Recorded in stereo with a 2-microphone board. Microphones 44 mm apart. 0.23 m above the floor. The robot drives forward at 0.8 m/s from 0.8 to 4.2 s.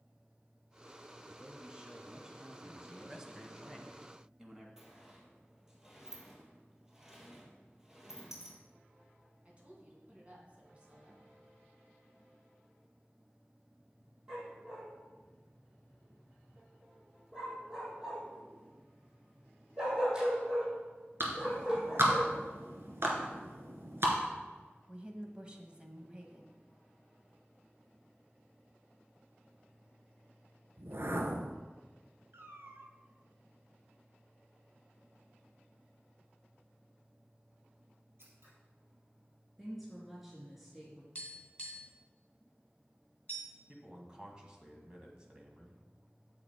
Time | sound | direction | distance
1.3 | a man speaking | 20° right (ahead or behind) | 1.2 m
3.0 | a man speaking | 15° right (ahead or behind) | 1.0 m
4.8 | a sliding door | 10° right (ahead or behind) | 2.0 m
9.4 | a woman speaking | 30° right (ahead or behind) | 2.5 m
14.3 | a dog barking | 15° right (ahead or behind) | 4 m
21.2 | a clap | 65° right (ahead or behind) | 2 m
24.9 | a woman speaking | 25° right (ahead or behind) | 1.1 m
30.8 | a whoosh | 70° right (ahead or behind) | 1.0 m
32.3 | a cat meowing | 75° right (ahead or behind) | 1.0 m
38.2 | scissors | 65° right (ahead or behind) | 3 m
39.6 | a woman speaking | 5° right (ahead or behind) | 3 m
41.1 | tapping | 30° left (ahead or behind) | 2.5 m
43.7 | a man speaking | 20° right (ahead or behind) | 1.7 m